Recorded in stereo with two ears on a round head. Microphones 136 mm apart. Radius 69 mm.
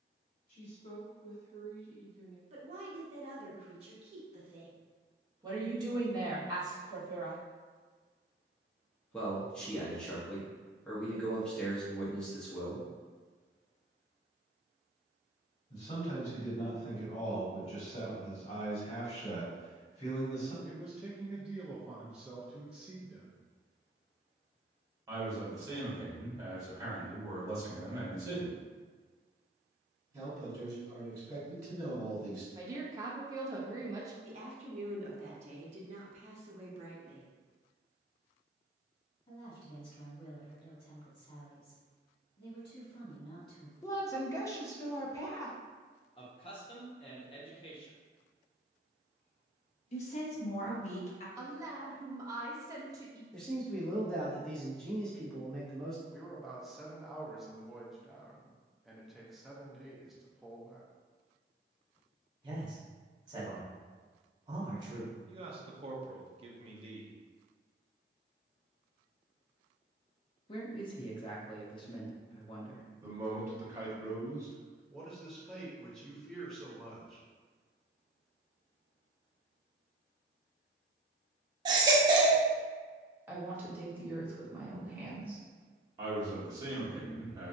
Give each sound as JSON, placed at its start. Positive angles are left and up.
{"t": 0.5, "sound": "a woman speaking", "side_deg": 45, "distance_m": 1.5}
{"t": 2.5, "sound": "a woman speaking", "side_deg": -40, "distance_m": 0.9}
{"t": 5.4, "sound": "a woman speaking", "side_deg": -25, "distance_m": 1.1}
{"t": 9.1, "sound": "a man speaking", "side_deg": 5, "distance_m": 0.7}
{"t": 15.7, "sound": "a man speaking", "side_deg": 45, "distance_m": 1.6}
{"t": 20.6, "sound": "a man speaking", "side_deg": -5, "distance_m": 0.6}
{"t": 25.1, "sound": "a man speaking", "side_deg": -25, "distance_m": 1.5}
{"t": 30.1, "sound": "a man speaking", "side_deg": -25, "distance_m": 1.5}
{"t": 32.5, "sound": "a woman speaking", "side_deg": -25, "distance_m": 0.6}
{"t": 34.2, "sound": "a woman speaking", "side_deg": -45, "distance_m": 0.8}
{"t": 39.3, "sound": "a woman speaking", "side_deg": 35, "distance_m": 1.8}
{"t": 43.8, "sound": "a woman speaking", "side_deg": 20, "distance_m": 0.6}
{"t": 46.2, "sound": "a man speaking", "side_deg": 35, "distance_m": 0.9}
{"t": 49.9, "sound": "a woman speaking", "side_deg": 45, "distance_m": 0.8}
{"t": 51.4, "sound": "a woman speaking", "side_deg": -20, "distance_m": 0.6}
{"t": 53.3, "sound": "a man speaking", "side_deg": 5, "distance_m": 1.1}
{"t": 56.1, "sound": "a man speaking", "side_deg": 0, "distance_m": 0.7}
{"t": 62.4, "sound": "a man speaking", "side_deg": -30, "distance_m": 1.4}
{"t": 65.3, "sound": "a man speaking", "side_deg": -40, "distance_m": 0.7}
{"t": 70.5, "sound": "a man speaking", "side_deg": 30, "distance_m": 0.6}
{"t": 73.0, "sound": "a man speaking", "side_deg": -20, "distance_m": 1.2}
{"t": 74.9, "sound": "a man speaking", "side_deg": 5, "distance_m": 0.9}
{"t": 81.7, "sound": "a baby crying", "side_deg": -25, "distance_m": 0.6}
{"t": 83.3, "sound": "a woman speaking", "side_deg": -15, "distance_m": 1.0}
{"t": 86.0, "sound": "a man speaking", "side_deg": -20, "distance_m": 1.1}